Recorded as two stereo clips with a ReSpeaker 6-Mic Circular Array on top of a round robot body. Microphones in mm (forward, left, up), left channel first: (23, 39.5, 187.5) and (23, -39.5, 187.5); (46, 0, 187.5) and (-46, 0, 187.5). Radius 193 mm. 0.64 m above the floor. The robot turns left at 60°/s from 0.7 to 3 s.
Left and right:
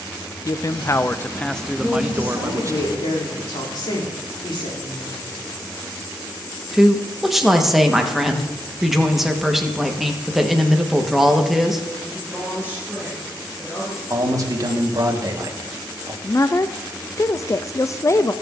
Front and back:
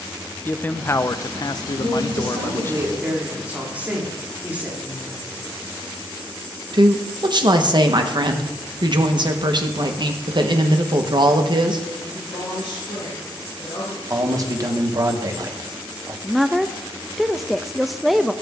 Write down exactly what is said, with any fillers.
Give him power to pass through the mighty door by which he To what shall I say, my friend? Rejoined Sir Percy Blakeney with that inimitable drawl of his. All must be done in broad daylight. Mother, fiddlesticks, you'll slave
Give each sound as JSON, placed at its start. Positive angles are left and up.
{"t": 0.5, "sound": "a man speaking", "azimuth_deg": 60, "distance_m": 0.7}
{"t": 1.8, "sound": "a woman speaking", "azimuth_deg": 180, "distance_m": 3.0}
{"t": 6.7, "sound": "a woman speaking", "azimuth_deg": -175, "distance_m": 1.3}
{"t": 12.0, "sound": "a woman speaking", "azimuth_deg": 35, "distance_m": 5.5}
{"t": 14.1, "sound": "a man speaking", "azimuth_deg": -135, "distance_m": 1.6}
{"t": 16.2, "sound": "a woman speaking", "azimuth_deg": 95, "distance_m": 0.5}